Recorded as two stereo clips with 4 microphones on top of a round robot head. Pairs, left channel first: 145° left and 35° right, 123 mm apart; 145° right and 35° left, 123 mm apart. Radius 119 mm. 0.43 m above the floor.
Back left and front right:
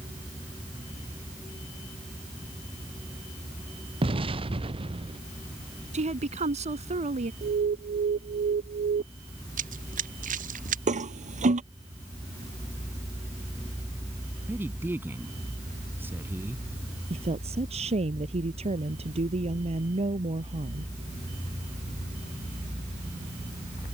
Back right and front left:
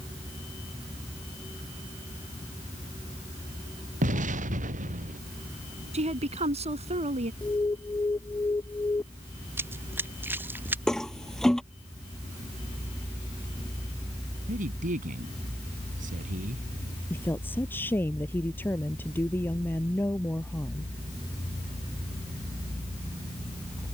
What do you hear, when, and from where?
4.0 s an explosion: 15° left
5.9 s a woman speaking: straight ahead
7.4 s an alarm: 70° right
9.6 s running footsteps: 40° right
10.9 s a toilet flushing: 60° right
14.5 s a man speaking: 40° left
17.1 s a woman speaking: 70° right